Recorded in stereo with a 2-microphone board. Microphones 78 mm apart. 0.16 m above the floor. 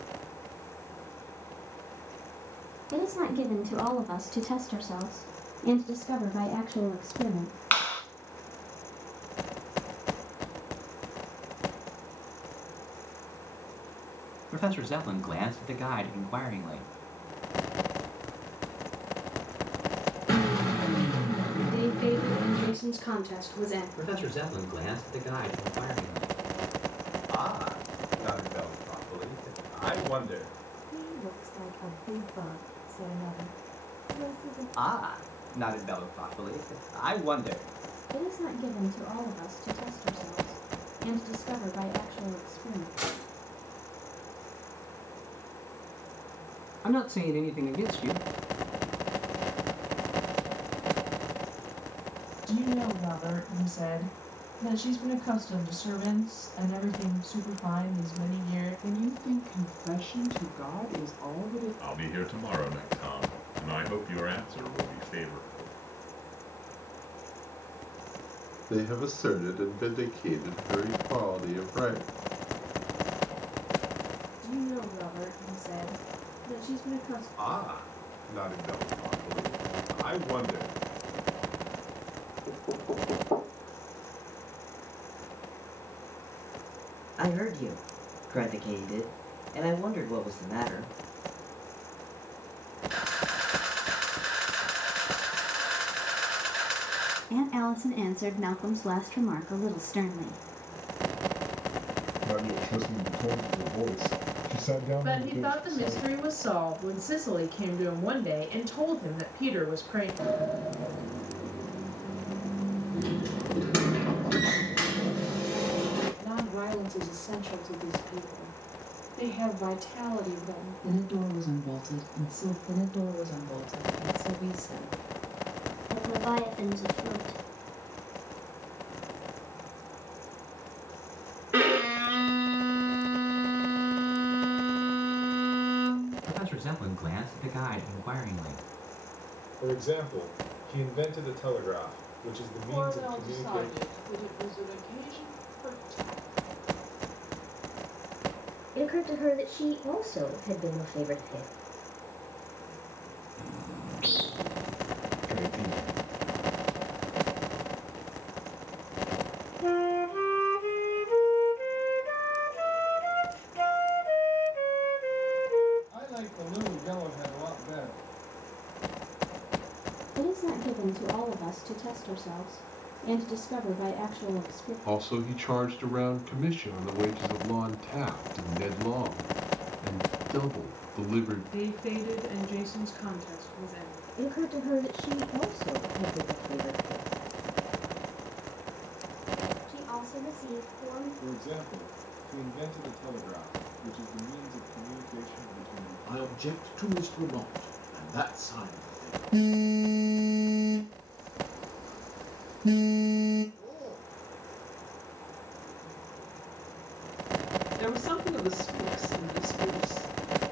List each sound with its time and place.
2.9 s a woman speaking: 40° right (ahead or behind), 1.5 m; by 7.5 s 60° left (ahead or behind), 2.5 m
7.7 s a clap: 25° left (ahead or behind), 0.9 m
14.5 s a man speaking: 5° left (ahead or behind), 1.1 m
20.3 s a drill: 45° left (ahead or behind), 2 m
21.7 s a woman speaking: 30° left (ahead or behind), 2.5 m
24.0 s a man speaking: 50° left (ahead or behind), 2.5 m
27.3 s a man speaking: 20° left (ahead or behind), 2 m
30.9 s a woman speaking: 35° left (ahead or behind), 1.7 m
34.8 s a man speaking: 15° left (ahead or behind), 1.2 m
38.1 s a woman speaking: 45° left (ahead or behind), 1.9 m
43.0 s a gunshot: 10° right (ahead or behind), 1.5 m
46.8 s a man speaking: 25° left (ahead or behind), 1.2 m
52.5 s a woman speaking: 60° left (ahead or behind), 2.5 m
58.8 s a woman speaking: 15° left (ahead or behind), 1.2 m
61.8 s a man speaking: 15° left (ahead or behind), 1.9 m
68.7 s a man speaking: 10° left (ahead or behind), 1.3 m
74.4 s a woman speaking: 40° left (ahead or behind), 2 m
77.4 s a man speaking: 5° left (ahead or behind), 1.3 m
82.5 s knocking: 65° left (ahead or behind), 2 m
87.2 s a man speaking: 10° left (ahead or behind), 1.8 m
92.9 s a camera shutter: 5° right (ahead or behind), 1.4 m
97.3 s a woman speaking: 25° left (ahead or behind), 1.3 m
102.2 s a man speaking: 30° left (ahead or behind), 2.5 m
105.0 s a woman speaking: 25° right (ahead or behind), 1.3 m
110.2 s a sliding door: 30° left (ahead or behind), 2.5 m
116.2 s a woman speaking: 50° left (ahead or behind), 2.5 m
120.8 s a woman speaking: 60° left (ahead or behind), 3 m
122.7 s a woman speaking: 35° left (ahead or behind), 2 m
125.9 s a woman speaking: 15° right (ahead or behind), 1.1 m
131.5 s a violin: 25° right (ahead or behind), 0.8 m
136.3 s a man speaking: 25° right (ahead or behind), 1.6 m
139.6 s a man speaking: 65° left (ahead or behind), 3 m
142.7 s a woman speaking: 65° left (ahead or behind), 3 m
148.8 s a woman speaking: 35° left (ahead or behind), 2 m
153.4 s a bird: 25° left (ahead or behind), 1.2 m
155.3 s a man speaking: 10° left (ahead or behind), 1.6 m
159.6 s a flute: 30° left (ahead or behind), 0.5 m
165.9 s a woman speaking: 55° left (ahead or behind), 3 m
170.2 s a woman speaking: 55° left (ahead or behind), 2.5 m
174.8 s a man speaking: 10° right (ahead or behind), 1.2 m
181.5 s a woman speaking: 25° left (ahead or behind), 2.5 m
184.2 s a woman speaking: 50° left (ahead or behind), 1.7 m
189.7 s a woman speaking: 25° left (ahead or behind), 1.6 m
191.2 s a man speaking: 65° left (ahead or behind), 3 m
196.1 s a man speaking: 40° left (ahead or behind), 1.4 m
199.3 s a phone buzzing: 70° right (ahead or behind), 0.6 m
203.6 s a man speaking: 50° left (ahead or behind), 2 m
207.8 s a woman speaking: 55° left (ahead or behind), 3 m